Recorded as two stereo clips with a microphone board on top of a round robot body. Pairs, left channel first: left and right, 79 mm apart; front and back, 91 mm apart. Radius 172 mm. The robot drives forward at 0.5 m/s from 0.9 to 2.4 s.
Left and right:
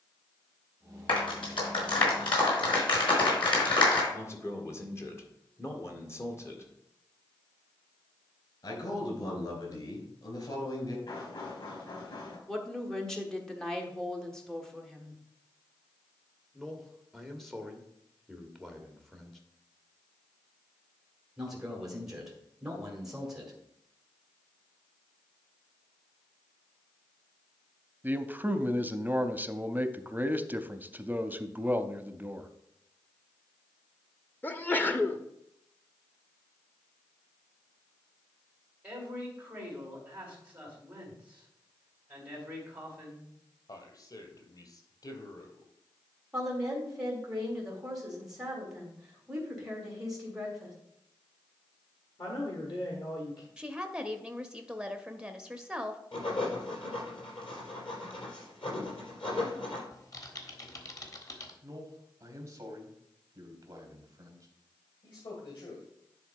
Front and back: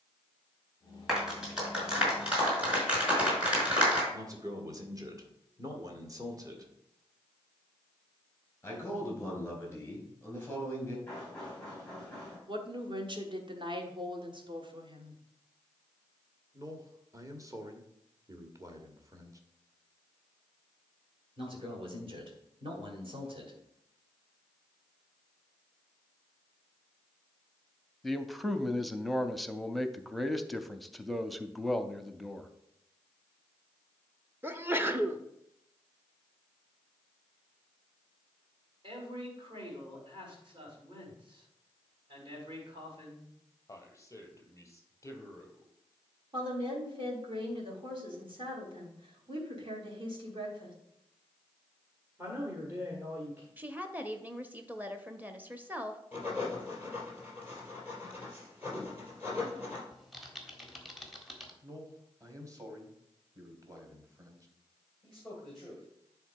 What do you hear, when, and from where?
1.1 s a clap: 95° left, 5 m; by 4.0 s 100° left, 5 m
4.1 s a man speaking: 140° left, 2 m
8.6 s a man speaking: 70° left, 4 m
11.1 s knocking: 85° left, 3.5 m
12.5 s a woman speaking: 175° left, 1.5 m
16.5 s a man speaking: straight behind, 1.7 m
21.4 s a man speaking: 175° right, 2.5 m
28.0 s a man speaking: 90° right, 0.8 m
34.4 s a sneeze: 135° left, 1.0 m
38.8 s a man speaking: 160° right, 3.5 m
43.7 s a man speaking: 60° left, 2.5 m
46.3 s a woman speaking: 170° right, 3 m
52.2 s a man speaking: 115° left, 2.0 m
53.6 s a woman speaking: 150° right, 0.9 m
56.1 s writing: 105° left, 4 m
59.9 s typing on a keyboard: 90° left, 1.8 m
61.6 s a man speaking: 135° right, 2.5 m
65.0 s a man speaking: 90° left, 2.5 m